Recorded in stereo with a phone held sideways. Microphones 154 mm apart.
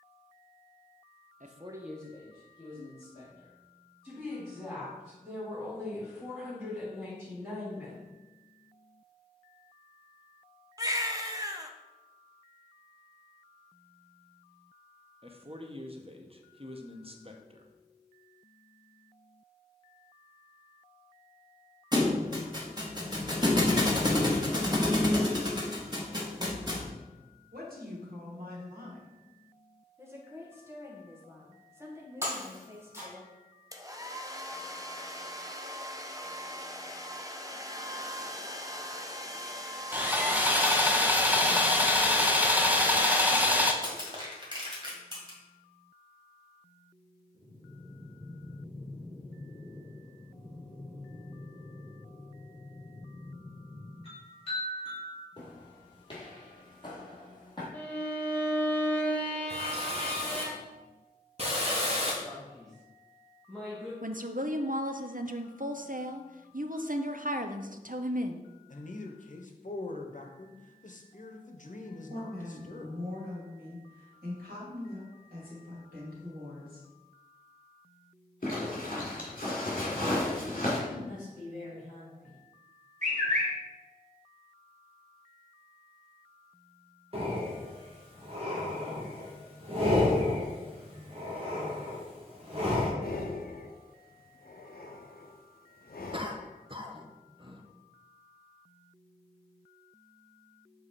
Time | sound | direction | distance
1.4 | a man speaking | 60° right (ahead or behind) | 0.7 m
4.0 | a woman speaking | centre (ahead or behind) | 2.5 m
10.8 | a baby crying | 25° right (ahead or behind) | 0.5 m
15.2 | a man speaking | 40° right (ahead or behind) | 0.7 m
21.9 | a thud | 30° right (ahead or behind) | 1.0 m
27.5 | a woman speaking | 75° right (ahead or behind) | 1.6 m
30.0 | a woman speaking | 15° right (ahead or behind) | 1.3 m
32.2 | breaking glass | 15° right (ahead or behind) | 2.5 m
33.7 | a hair dryer | 20° right (ahead or behind) | 0.5 m
39.9 | sawing | 10° right (ahead or behind) | 0.6 m
43.8 | crushing | 30° right (ahead or behind) | 1.8 m
47.3 | breathing | 25° right (ahead or behind) | 2.5 m
54.0 | a chime | 40° left (ahead or behind) | 2.5 m
55.4 | footsteps | 30° left (ahead or behind) | 1.8 m
57.7 | a violin | 10° left (ahead or behind) | 0.9 m
59.5 | a running tap | 40° right (ahead or behind) | 1.5 m
62.2 | a man speaking | 5° left (ahead or behind) | 1.6 m
64.0 | a woman speaking | 60° right (ahead or behind) | 0.5 m
68.7 | a man speaking | 55° left (ahead or behind) | 0.8 m
72.1 | a woman speaking | 75° right (ahead or behind) | 2.5 m
78.4 | a zipper | 65° left (ahead or behind) | 2.0 m
80.9 | a woman speaking | 65° left (ahead or behind) | 3 m
83.0 | a bird | 55° right (ahead or behind) | 1.8 m
87.1 | breathing | 40° right (ahead or behind) | 1.6 m
93.0 | breathing | 75° left (ahead or behind) | 0.6 m
96.1 | a cough | 35° right (ahead or behind) | 0.8 m